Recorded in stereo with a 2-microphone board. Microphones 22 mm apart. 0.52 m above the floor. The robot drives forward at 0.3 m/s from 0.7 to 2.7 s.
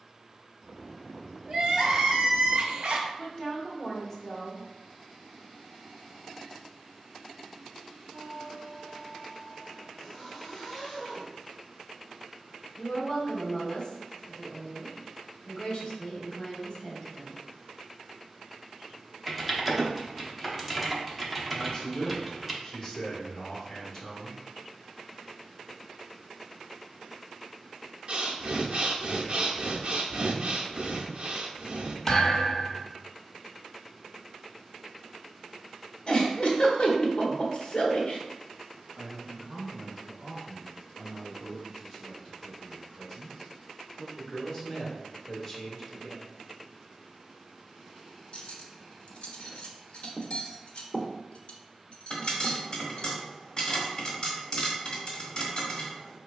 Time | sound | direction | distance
1.5 | crying | 40° right (ahead or behind) | 0.8 m
3.2 | a woman speaking | 20° left (ahead or behind) | 1.4 m
10.0 | a zipper | 5° left (ahead or behind) | 1.4 m
12.8 | a woman speaking | 40° left (ahead or behind) | 1.5 m
19.3 | typing on a keyboard | 5° right (ahead or behind) | 0.7 m
21.5 | a man speaking | 5° left (ahead or behind) | 1.6 m
28.1 | breathing | 50° right (ahead or behind) | 0.5 m
32.1 | a thud | 20° left (ahead or behind) | 1.3 m
36.1 | a giggle | 40° left (ahead or behind) | 0.8 m
39.0 | a man speaking | 10° left (ahead or behind) | 1.2 m
44.1 | a man speaking | 10° left (ahead or behind) | 1.5 m
48.3 | cutlery clinking | 50° left (ahead or behind) | 0.7 m
52.1 | a pop | 35° left (ahead or behind) | 1.6 m